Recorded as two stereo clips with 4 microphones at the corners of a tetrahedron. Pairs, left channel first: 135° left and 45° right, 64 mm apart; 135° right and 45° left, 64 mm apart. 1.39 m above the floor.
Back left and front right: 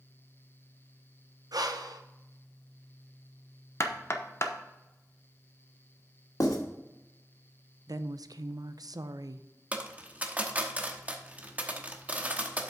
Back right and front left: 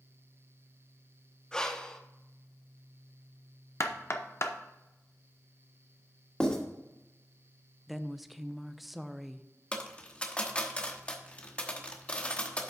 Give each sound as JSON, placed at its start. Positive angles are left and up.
{"t": 1.5, "sound": "breathing", "azimuth_deg": -55, "distance_m": 0.7}
{"t": 3.8, "sound": "knocking", "azimuth_deg": 180, "distance_m": 0.8}
{"t": 6.4, "sound": "writing", "azimuth_deg": 150, "distance_m": 2.0}
{"t": 7.9, "sound": "a woman speaking", "azimuth_deg": -45, "distance_m": 0.5}
{"t": 9.7, "sound": "a dropped coin", "azimuth_deg": -90, "distance_m": 0.9}